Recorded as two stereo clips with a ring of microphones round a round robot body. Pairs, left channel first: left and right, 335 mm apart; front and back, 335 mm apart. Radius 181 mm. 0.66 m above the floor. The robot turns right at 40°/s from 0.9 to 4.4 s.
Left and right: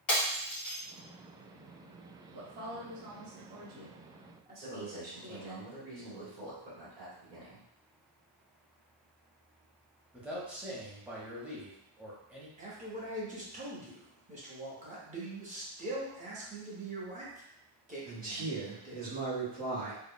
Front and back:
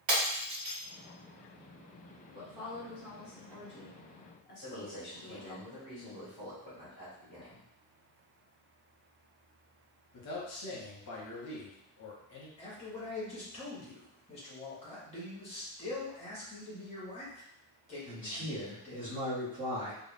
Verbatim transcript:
What followed was almost an orgy. A civilization came in with a reasonably full equipment at the beginning. Without saying, by your leave, or any... After what I have just told you, Mister Walcott, do you still ask me to be your wife? Gaping tear is my reply.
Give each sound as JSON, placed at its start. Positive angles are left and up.
{"t": 0.1, "sound": "breaking glass", "azimuth_deg": 140, "distance_m": 1.8}
{"t": 2.3, "sound": "a woman speaking", "azimuth_deg": -110, "distance_m": 1.4}
{"t": 4.5, "sound": "a man speaking", "azimuth_deg": -65, "distance_m": 1.9}
{"t": 10.1, "sound": "a man speaking", "azimuth_deg": -5, "distance_m": 0.8}
{"t": 12.6, "sound": "a man speaking", "azimuth_deg": -50, "distance_m": 0.9}
{"t": 18.1, "sound": "a man speaking", "azimuth_deg": -120, "distance_m": 1.0}